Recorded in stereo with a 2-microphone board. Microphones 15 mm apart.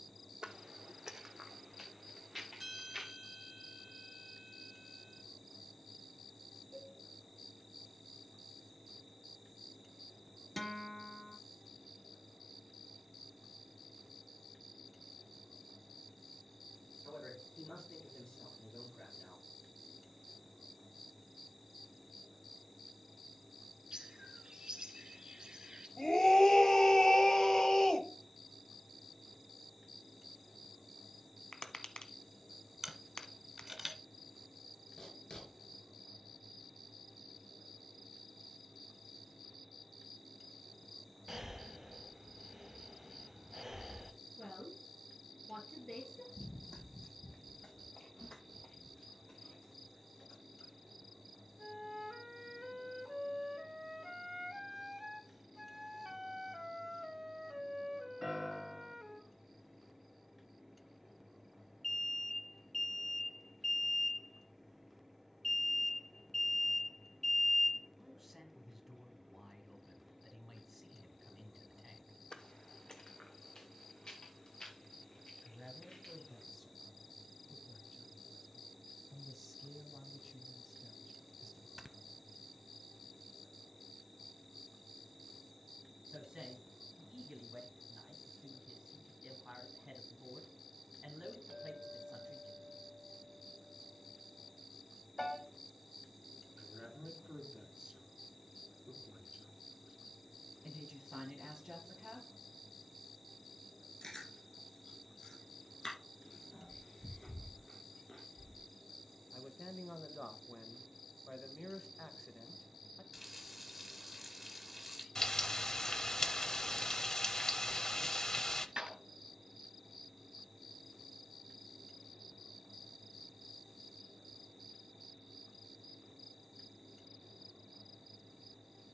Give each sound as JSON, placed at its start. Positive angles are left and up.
{"t": 0.4, "sound": "footsteps", "side_deg": -70, "distance_m": 0.8}
{"t": 2.6, "sound": "a bell", "side_deg": -5, "distance_m": 2.5}
{"t": 6.7, "sound": "a cowbell", "side_deg": 85, "distance_m": 4.5}
{"t": 10.6, "sound": "a guitar", "side_deg": 25, "distance_m": 1.1}
{"t": 17.0, "sound": "a man speaking", "side_deg": 80, "distance_m": 5.0}
{"t": 23.9, "sound": "a bird", "side_deg": -80, "distance_m": 1.2}
{"t": 26.0, "sound": "a scream", "side_deg": 45, "distance_m": 1.2}
{"t": 31.5, "sound": "tapping", "side_deg": 75, "distance_m": 0.8}
{"t": 32.8, "sound": "a camera shutter", "side_deg": -10, "distance_m": 1.2}
{"t": 35.0, "sound": "writing", "side_deg": 60, "distance_m": 4.5}
{"t": 41.3, "sound": "breathing", "side_deg": -20, "distance_m": 1.4}
{"t": 44.4, "sound": "a woman speaking", "side_deg": 55, "distance_m": 5.0}
{"t": 46.4, "sound": "running footsteps", "side_deg": 40, "distance_m": 0.6}
{"t": 51.6, "sound": "a flute", "side_deg": -20, "distance_m": 0.9}
{"t": 58.2, "sound": "a piano", "side_deg": -20, "distance_m": 3.5}
{"t": 61.8, "sound": "an alarm", "side_deg": 30, "distance_m": 1.5}
{"t": 68.0, "sound": "a man speaking", "side_deg": -10, "distance_m": 1.8}
{"t": 72.3, "sound": "footsteps", "side_deg": 65, "distance_m": 0.7}
{"t": 75.4, "sound": "a man speaking", "side_deg": 5, "distance_m": 1.9}
{"t": 81.8, "sound": "snoring", "side_deg": -10, "distance_m": 0.8}
{"t": 86.1, "sound": "a man speaking", "side_deg": -65, "distance_m": 2.0}
{"t": 91.5, "sound": "a clink", "side_deg": -10, "distance_m": 1.6}
{"t": 95.2, "sound": "a piano", "side_deg": 25, "distance_m": 1.4}
{"t": 96.6, "sound": "a man speaking", "side_deg": -65, "distance_m": 2.5}
{"t": 100.6, "sound": "a woman speaking", "side_deg": -40, "distance_m": 2.0}
{"t": 104.0, "sound": "chewing", "side_deg": 50, "distance_m": 4.0}
{"t": 109.3, "sound": "a man speaking", "side_deg": 15, "distance_m": 1.0}
{"t": 113.1, "sound": "a running tap", "side_deg": -5, "distance_m": 1.2}
{"t": 115.2, "sound": "frying", "side_deg": 40, "distance_m": 0.6}
{"t": 118.8, "sound": "a clap", "side_deg": -75, "distance_m": 3.0}